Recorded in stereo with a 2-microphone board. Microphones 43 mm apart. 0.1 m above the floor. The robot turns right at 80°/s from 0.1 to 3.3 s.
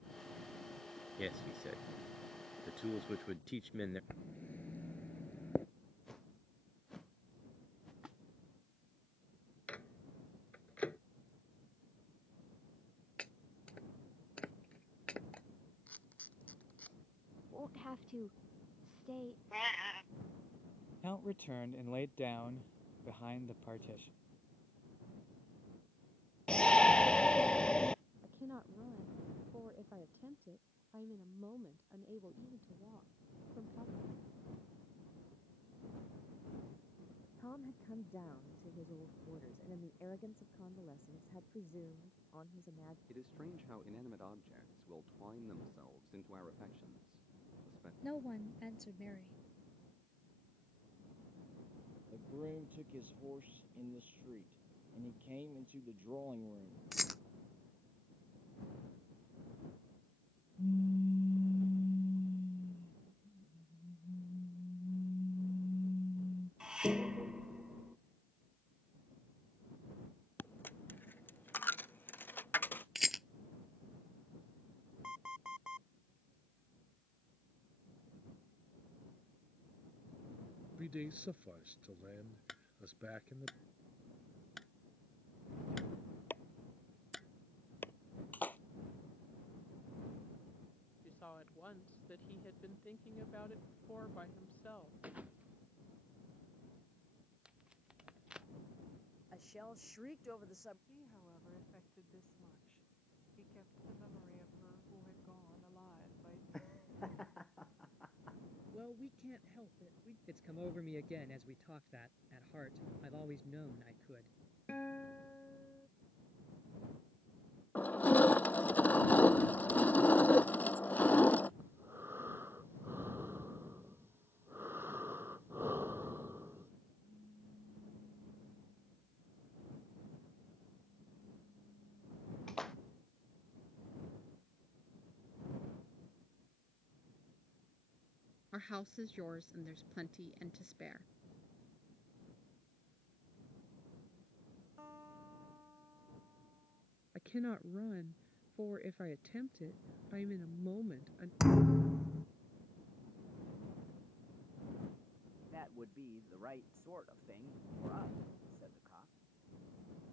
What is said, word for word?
Yes, he said, the tools which would teach men their... Won't have to stay... Count returned and laid down behind the partition. I cannot run, for if I attempt it, I am in a moment unable even to walk from cover. Tom had come down to his old quarters, and in the arrogance of convalescence had presumed on his imagination. It is strange how inanimate objects will twine themselves into our affections. No one answered Mary. The groom took his horse in the street, and he came into the drawing room. Three days sufficed to land us back in the... He saw at once that he had been thinking about it before by himself. A shell shrieked over the sub... He, however, effected this much. He kept the memory of her who had gone alive by... Well, we can't help it. We... It's come over me again as we talk that, at heart, I've always known I could. Our house is yours, and there's plenty and to spare. I cannot run, for if I attempt it, I am in a moment. Un that would be the right sort of thing for us, said the cock.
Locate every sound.
1.2 s a man speaking: 5° right (ahead or behind); by 4.0 s centre (ahead or behind)
4.1 s writing: 40° left (ahead or behind)
6.1 s a whoosh: 10° left (ahead or behind)
8.0 s a splash: 20° right (ahead or behind)
9.7 s a microwave: 35° left (ahead or behind)
13.2 s chopping: 30° left (ahead or behind)
15.9 s a camera shutter: 40° left (ahead or behind)
17.5 s a woman speaking: 15° right (ahead or behind)
19.5 s a cat meowing: 10° left (ahead or behind)
21.0 s a man speaking: 45° left (ahead or behind)
26.5 s a shout: 25° left (ahead or behind)
28.2 s a woman speaking: 55° right (ahead or behind)
37.4 s a woman speaking: 60° left (ahead or behind)
43.1 s a man speaking: 15° right (ahead or behind)
48.0 s a woman speaking: 10° left (ahead or behind)
52.1 s a man speaking: 40° right (ahead or behind)
56.9 s a rattle: centre (ahead or behind)
60.6 s a pop: 50° left (ahead or behind)
66.6 s dishes clattering: 20° right (ahead or behind)
70.4 s a dropped coin: 50° left (ahead or behind)
73.0 s a rattle: 5° right (ahead or behind)
75.0 s an alarm clock: 20° right (ahead or behind)
80.8 s a man speaking: 35° right (ahead or behind)
82.5 s a clunk: 10° left (ahead or behind)
86.3 s chopping: 55° left (ahead or behind)
88.3 s a splash: 45° left (ahead or behind)
91.0 s a woman speaking: 35° left (ahead or behind)
95.0 s a thud: 35° right (ahead or behind)
97.5 s tape being pulled: 20° right (ahead or behind)
99.3 s a woman speaking: 5° right (ahead or behind)
100.9 s a woman speaking: 20° left (ahead or behind)
106.5 s laughter: 15° left (ahead or behind)
108.7 s a woman speaking: 15° right (ahead or behind)
110.3 s a man speaking: 15° right (ahead or behind)
114.7 s a guitar: 30° left (ahead or behind)
117.8 s crushing: 40° left (ahead or behind)
121.6 s breathing: 60° right (ahead or behind)
127.0 s a pop: 30° left (ahead or behind)
132.5 s a splash: 10° left (ahead or behind)
138.5 s a woman speaking: 15° right (ahead or behind)
144.8 s a guitar: 80° right
147.2 s a woman speaking: 35° right (ahead or behind)
151.4 s a thud: 10° right (ahead or behind)
155.5 s a man speaking: 65° right (ahead or behind)